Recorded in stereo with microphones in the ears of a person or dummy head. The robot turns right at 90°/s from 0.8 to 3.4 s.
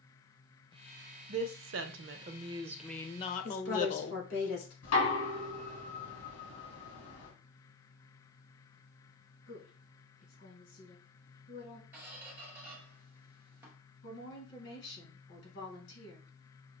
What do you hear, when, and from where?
1.3 s a woman speaking: 140° right, 0.6 m; by 4.2 s 50° left, 0.6 m
3.4 s a woman speaking: 85° left, 2 m
4.8 s knocking: 65° left (ahead or behind), 2 m
9.5 s a woman speaking: 75° left (ahead or behind), 1.8 m
11.9 s a squeak: 10° right (ahead or behind), 0.6 m
14.0 s a woman speaking: 80° left, 2 m